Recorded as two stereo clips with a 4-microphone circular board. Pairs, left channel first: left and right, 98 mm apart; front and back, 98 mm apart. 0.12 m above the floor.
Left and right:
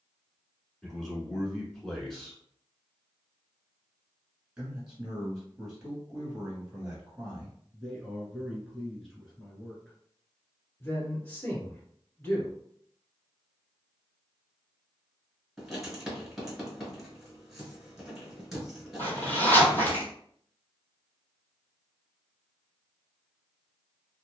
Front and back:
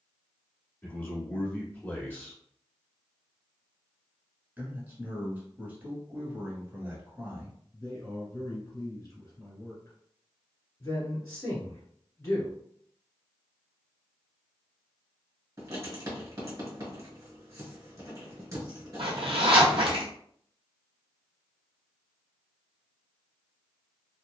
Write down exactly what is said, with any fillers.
It was a worthy place. Emmett's nerves were still quivering from that cry. They are very pleased with my work. Then sing. Do.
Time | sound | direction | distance
0.8 | a man speaking | 10° left | 1.1 m
4.6 | a man speaking | 155° right | 1.4 m
7.7 | a man speaking | 5° left | 1.3 m
10.8 | a man speaking | 40° left | 1.3 m
15.6 | writing | 170° right | 1.7 m
19.0 | a zipper | 160° left | 0.9 m